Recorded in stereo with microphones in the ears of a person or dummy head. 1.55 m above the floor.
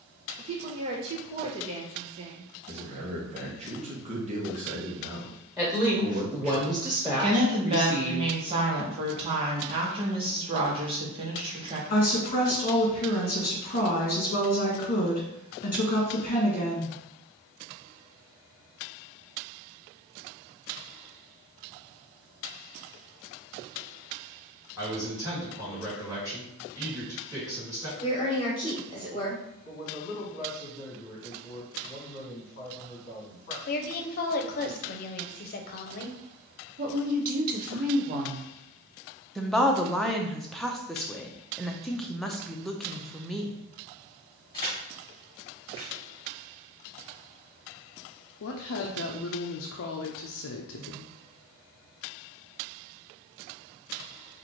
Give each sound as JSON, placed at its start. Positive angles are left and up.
{"t": 0.4, "sound": "a woman speaking", "side_deg": -35, "distance_m": 0.8}
{"t": 2.7, "sound": "a man speaking", "side_deg": -35, "distance_m": 1.0}
{"t": 5.6, "sound": "a woman speaking", "side_deg": 0, "distance_m": 1.3}
{"t": 7.2, "sound": "a woman speaking", "side_deg": -30, "distance_m": 1.1}
{"t": 11.9, "sound": "a woman speaking", "side_deg": 40, "distance_m": 1.8}
{"t": 24.8, "sound": "a man speaking", "side_deg": -15, "distance_m": 2.5}
{"t": 28.0, "sound": "a woman speaking", "side_deg": 25, "distance_m": 2.0}
{"t": 29.6, "sound": "a man speaking", "side_deg": 40, "distance_m": 1.6}
{"t": 33.7, "sound": "a woman speaking", "side_deg": 50, "distance_m": 0.8}
{"t": 36.8, "sound": "a woman speaking", "side_deg": -50, "distance_m": 1.1}
{"t": 39.4, "sound": "a woman speaking", "side_deg": 0, "distance_m": 0.7}
{"t": 44.5, "sound": "crushing", "side_deg": 20, "distance_m": 1.9}
{"t": 48.4, "sound": "a woman speaking", "side_deg": 70, "distance_m": 0.5}